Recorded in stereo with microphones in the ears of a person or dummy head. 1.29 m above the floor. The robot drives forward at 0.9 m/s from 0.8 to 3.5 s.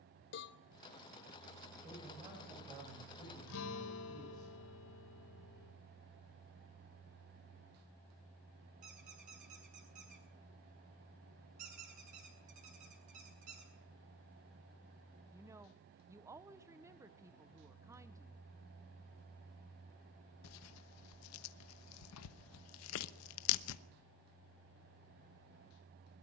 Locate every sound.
0.3 s a cowbell: 40° left (ahead or behind), 0.7 m
1.8 s a man speaking: 30° right (ahead or behind), 6.5 m; by 4.5 s 25° right (ahead or behind), 7.5 m
3.5 s a guitar: 65° left (ahead or behind), 3 m
8.8 s a squeak: 40° right (ahead or behind), 9.5 m
15.3 s a woman speaking: 10° right (ahead or behind), 1.0 m
20.4 s tearing paper: 75° left (ahead or behind), 1.0 m